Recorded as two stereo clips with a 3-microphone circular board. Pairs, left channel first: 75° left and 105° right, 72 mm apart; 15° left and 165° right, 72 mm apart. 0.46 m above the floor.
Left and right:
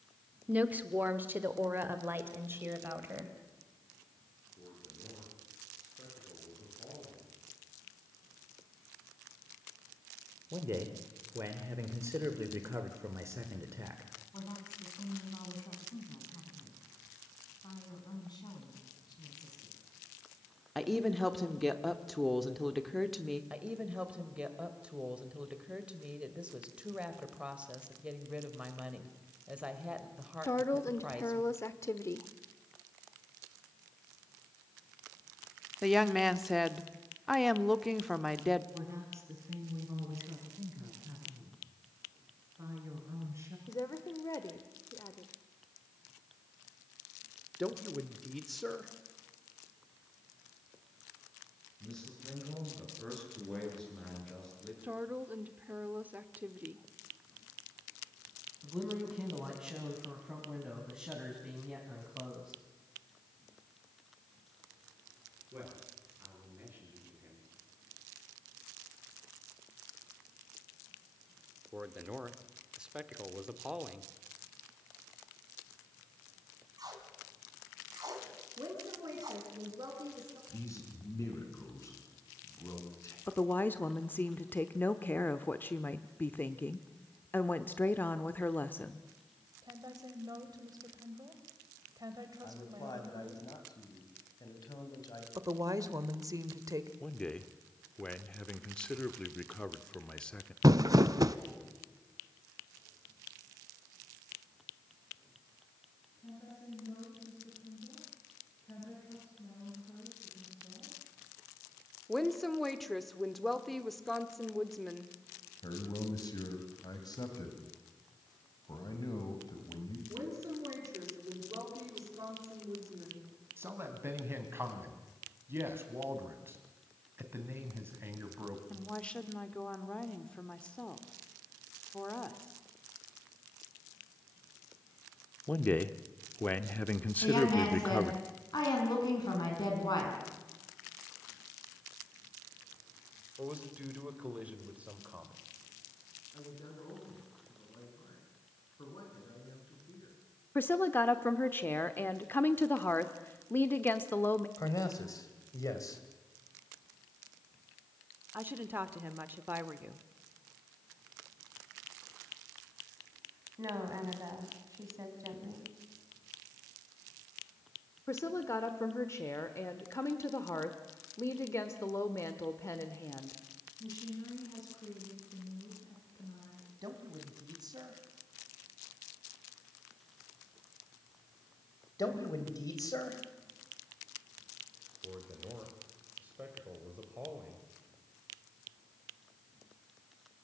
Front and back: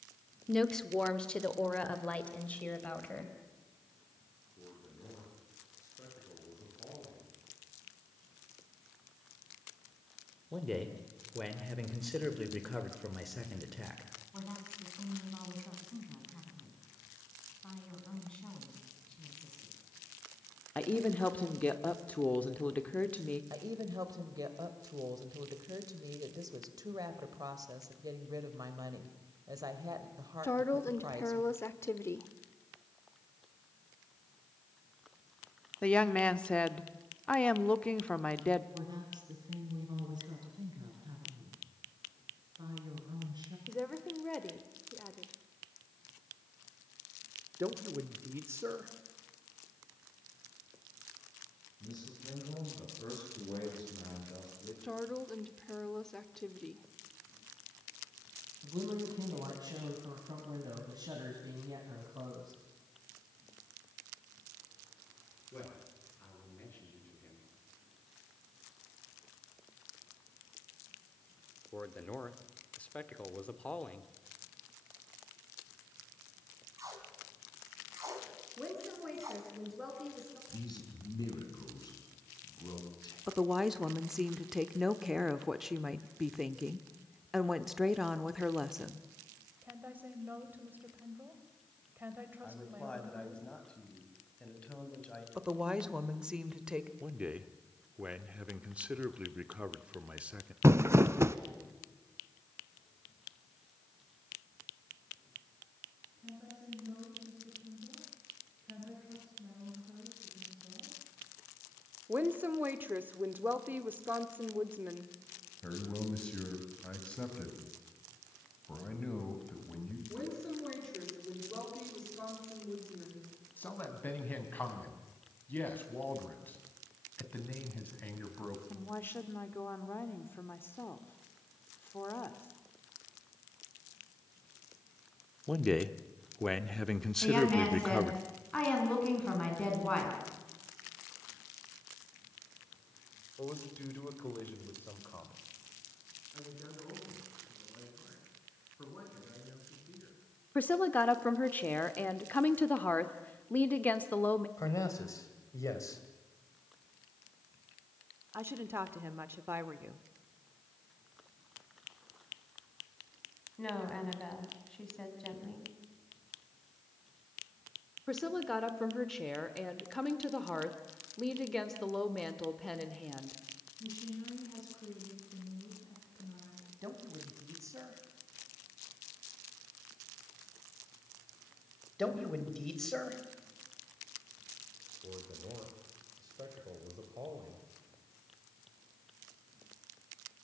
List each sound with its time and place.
0.5 s a woman speaking: 65° right, 1.2 m; by 3.3 s 50° right, 3 m
4.6 s a man speaking: 60° left, 8.5 m
10.5 s a man speaking: 75° right, 1.6 m
14.3 s a woman speaking: 90° left, 4 m
20.8 s a woman speaking: 20° right, 1.2 m
23.5 s a woman speaking: 175° right, 2 m
30.4 s a woman speaking: 45° left, 1.0 m
35.8 s a woman speaking: 25° right, 0.8 m
38.7 s a woman speaking: 155° right, 5.5 m
43.7 s a woman speaking: 90° left, 1.1 m
47.6 s a man speaking: 165° left, 1.2 m
51.8 s a man speaking: 5° right, 8.5 m
54.8 s a woman speaking: 65° right, 1.0 m
58.6 s a man speaking: 175° left, 3 m
65.5 s a man speaking: 40° right, 8 m
71.7 s a man speaking: 40° right, 1.1 m
76.8 s tape being pulled: 130° right, 2.5 m
78.6 s a woman speaking: 75° right, 5.5 m
80.5 s a man speaking: 30° left, 4.5 m
83.3 s a woman speaking: 110° left, 0.8 m
89.6 s a woman speaking: 105° right, 2.5 m
92.4 s a man speaking: 90° left, 3.5 m
95.3 s a woman speaking: 90° right, 1.4 m
97.0 s a man speaking: 140° left, 1.0 m
100.6 s crumpling: 125° right, 0.6 m
106.2 s a woman speaking: 115° left, 8.5 m
112.1 s a woman speaking: 165° left, 1.3 m
115.6 s a man speaking: 90° left, 3 m
120.1 s a woman speaking: 65° right, 7 m
123.6 s a man speaking: 50° right, 3 m
128.7 s a woman speaking: 15° left, 1.1 m
135.5 s a man speaking: 90° left, 0.7 m
137.2 s a woman speaking: 90° left, 5.5 m
143.4 s a man speaking: 40° right, 2 m
146.3 s a man speaking: 75° left, 6.5 m
150.6 s a woman speaking: 50° left, 0.9 m
154.6 s a man speaking: 45° left, 2.5 m
158.3 s a woman speaking: 140° right, 1.0 m
163.6 s a woman speaking: 65° right, 3.5 m
168.1 s a woman speaking: 100° left, 1.2 m
173.8 s a woman speaking: 45° left, 6 m
176.8 s a man speaking: 125° right, 3 m
182.0 s a man speaking: 95° left, 3 m
185.0 s a man speaking: 165° right, 2 m